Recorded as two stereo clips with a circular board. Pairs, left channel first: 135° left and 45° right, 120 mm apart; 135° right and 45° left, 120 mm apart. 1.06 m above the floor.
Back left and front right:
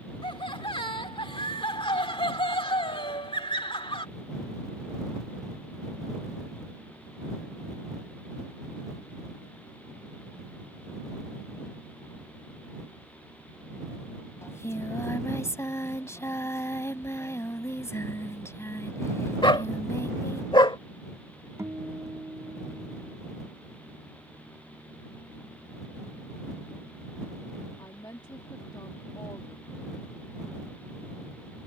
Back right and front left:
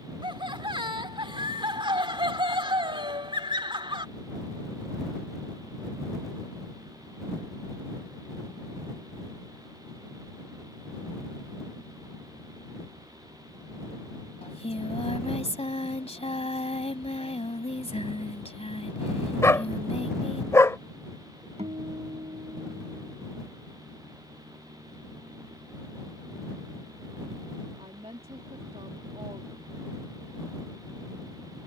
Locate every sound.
0.2 s laughter: 90° left
14.4 s singing: 160° right
19.4 s a dog barking: 165° left
21.6 s a guitar: 20° left
27.8 s a woman speaking: 80° left